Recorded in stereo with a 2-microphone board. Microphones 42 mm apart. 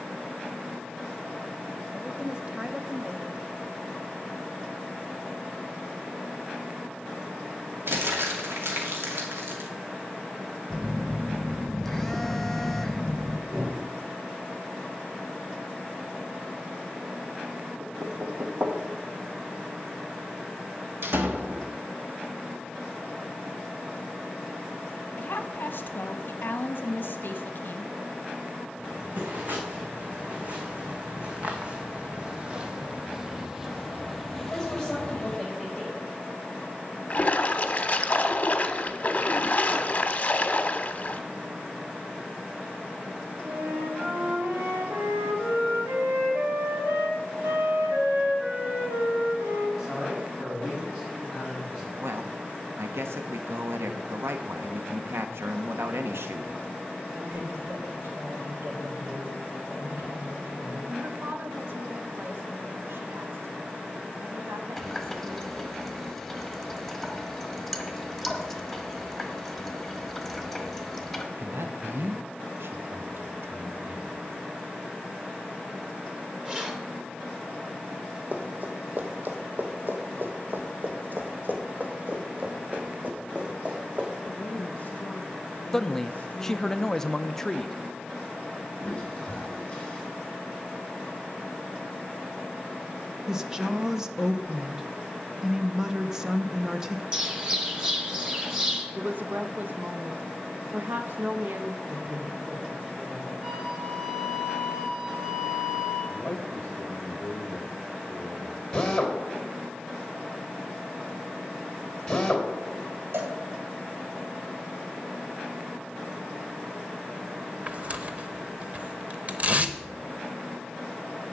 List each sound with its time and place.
1.9 s a woman speaking: 25° right (ahead or behind), 1.0 m
7.9 s crumpling: 75° right (ahead or behind), 2.5 m
10.7 s a phone buzzing: 5° left (ahead or behind), 0.5 m
13.5 s a whoosh: 50° right (ahead or behind), 5 m
17.8 s knocking: 65° right (ahead or behind), 1.5 m
21.0 s a door slam: 65° right (ahead or behind), 1.4 m
25.2 s a woman speaking: 55° left (ahead or behind), 1.0 m
28.8 s footsteps: 45° right (ahead or behind), 3.5 m; by 35.4 s 25° left (ahead or behind), 1.2 m
34.4 s a woman speaking: 10° left (ahead or behind), 6 m
37.1 s a splash: 40° left (ahead or behind), 0.9 m
43.4 s a flute: 80° right, 4 m
49.8 s a man speaking: 5° right (ahead or behind), 7 m
52.0 s a man speaking: 85° right, 1.0 m
57.1 s a man speaking: 80° right, 4.5 m
60.9 s a woman speaking: 70° right (ahead or behind), 1.6 m
64.8 s a running tap: 5° left (ahead or behind), 1.5 m
71.4 s a man speaking: 75° right (ahead or behind), 0.7 m
76.5 s keys jangling: 20° right (ahead or behind), 2.5 m
78.3 s running footsteps: 45° right (ahead or behind), 1.8 m; by 84.1 s 35° right (ahead or behind), 3 m
84.3 s a woman speaking: 40° left (ahead or behind), 0.9 m
85.7 s a man speaking: 10° left (ahead or behind), 0.5 m
88.8 s a toilet flushing: 25° left (ahead or behind), 4 m
93.3 s a woman speaking: 15° right (ahead or behind), 0.7 m
97.1 s a bird: 20° right (ahead or behind), 2.0 m
98.9 s a woman speaking: 50° right (ahead or behind), 1.2 m
101.8 s a man speaking: 35° right (ahead or behind), 2.5 m
103.4 s a flute: 5° right (ahead or behind), 6 m
106.1 s a man speaking: 30° left (ahead or behind), 0.9 m
108.7 s a drill: 20° left (ahead or behind), 2.5 m
113.1 s a cowbell: 75° right (ahead or behind), 2 m
117.7 s tearing paper: 35° right (ahead or behind), 0.9 m